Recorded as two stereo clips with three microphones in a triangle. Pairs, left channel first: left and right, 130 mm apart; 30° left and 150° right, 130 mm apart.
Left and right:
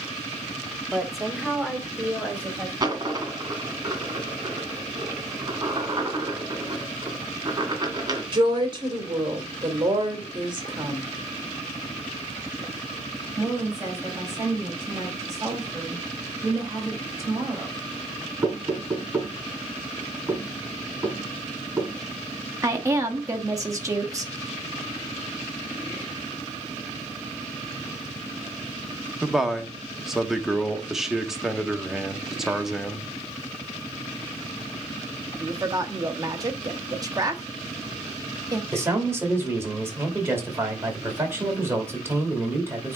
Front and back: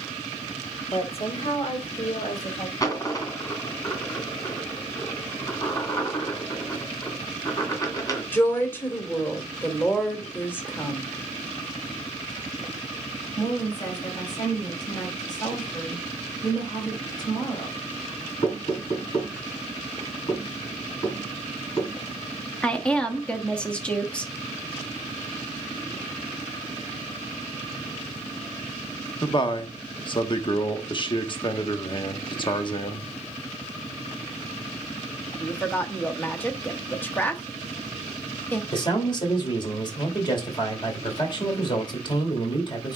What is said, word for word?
but somehow I feel as if I joy to the world, the Lord is come. Mormon says that by sending it tonight to Salisbury, we may have it tomorrow. I am, good Missus Jukes. Goodbye, said the girl as she extended her hand to Tarzan. Have you forgotten your magic and witchcraft? The soundness of his reasoning is amply justified by the perfection of results obtained in the new type of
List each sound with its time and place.
0.9 s a woman speaking: 5° left, 1.0 m; by 2.7 s 10° right, 3 m
2.8 s a dropped coin: 30° right, 1.9 m
8.3 s a woman speaking: 40° right, 2 m
13.4 s a woman speaking: 25° right, 4 m
18.4 s knocking: 10° right, 5 m
22.6 s a woman speaking: 45° right, 1.2 m
29.2 s a man speaking: 5° right, 1.0 m
35.3 s a woman speaking: 40° right, 0.9 m
38.7 s a man speaking: 20° right, 2.5 m